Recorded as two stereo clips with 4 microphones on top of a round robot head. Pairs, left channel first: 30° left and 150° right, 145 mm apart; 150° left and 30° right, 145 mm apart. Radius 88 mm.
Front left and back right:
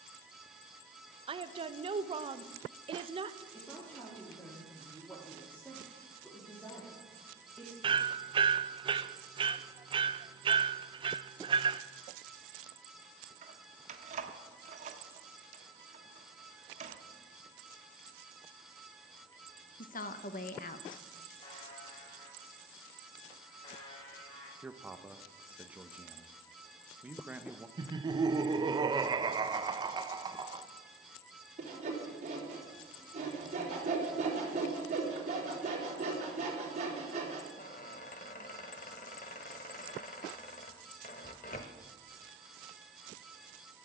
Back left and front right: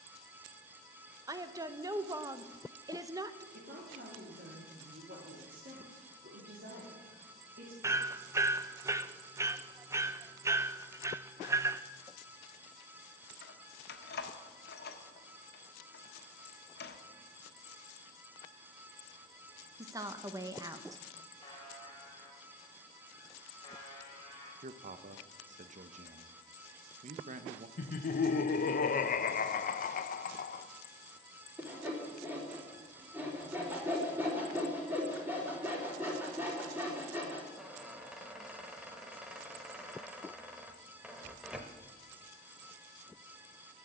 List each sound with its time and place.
1.3 s a woman speaking: 95° right, 0.8 m
3.5 s a woman speaking: 50° right, 3 m
7.8 s hammering: 100° right, 0.6 m
13.4 s keys jangling: 170° left, 1.2 m
19.8 s a woman speaking: 35° left, 1.0 m
21.4 s a buzzer: 85° left, 4.5 m
24.6 s a man speaking: 70° right, 0.6 m
27.8 s laughter: 150° left, 0.9 m
31.6 s sawing: 105° right, 3.5 m
37.6 s a squeak: 55° left, 0.9 m